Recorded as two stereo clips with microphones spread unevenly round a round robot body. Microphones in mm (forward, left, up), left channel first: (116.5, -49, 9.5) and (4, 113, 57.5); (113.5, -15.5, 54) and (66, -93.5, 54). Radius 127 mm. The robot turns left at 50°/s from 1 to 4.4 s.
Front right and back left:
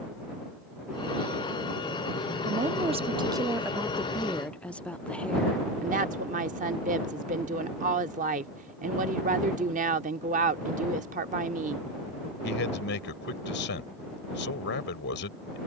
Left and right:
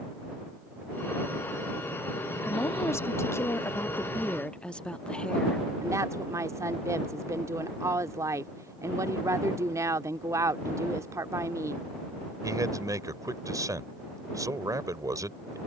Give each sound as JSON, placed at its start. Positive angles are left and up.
{"t": 2.5, "sound": "a woman speaking", "azimuth_deg": 90}
{"t": 5.8, "sound": "a woman speaking", "azimuth_deg": -175}
{"t": 12.4, "sound": "a man speaking", "azimuth_deg": -70}